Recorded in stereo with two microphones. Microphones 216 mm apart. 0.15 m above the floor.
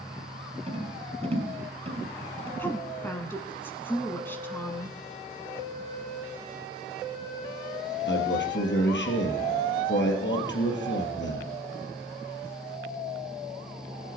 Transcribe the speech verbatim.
Found its foolish tongue. I blush for very shame, for I ought to have thought them.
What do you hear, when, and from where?
0.7 s a rattle: 30° right (ahead or behind), 3.5 m
2.6 s a woman speaking: 10° left (ahead or behind), 1.1 m
8.1 s a man speaking: 60° left (ahead or behind), 3.5 m